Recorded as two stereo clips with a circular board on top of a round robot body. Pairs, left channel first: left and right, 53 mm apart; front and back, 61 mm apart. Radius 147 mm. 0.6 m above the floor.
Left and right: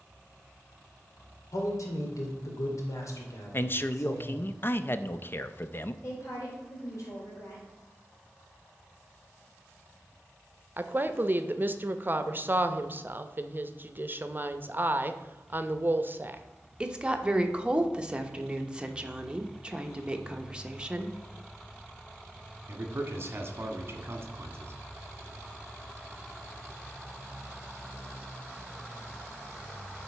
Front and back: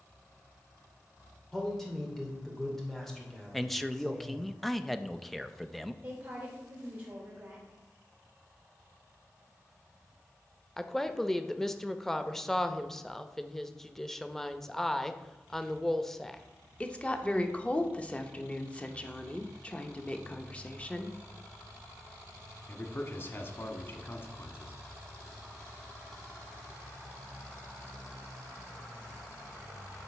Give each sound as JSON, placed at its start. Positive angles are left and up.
{"t": 1.5, "sound": "a man speaking", "azimuth_deg": 85, "distance_m": 2.0}
{"t": 3.5, "sound": "a man speaking", "azimuth_deg": 85, "distance_m": 0.7}
{"t": 6.0, "sound": "a woman speaking", "azimuth_deg": 115, "distance_m": 4.5}
{"t": 10.8, "sound": "a woman speaking", "azimuth_deg": -80, "distance_m": 0.9}
{"t": 16.8, "sound": "a woman speaking", "azimuth_deg": -40, "distance_m": 1.2}
{"t": 22.7, "sound": "a man speaking", "azimuth_deg": -45, "distance_m": 1.7}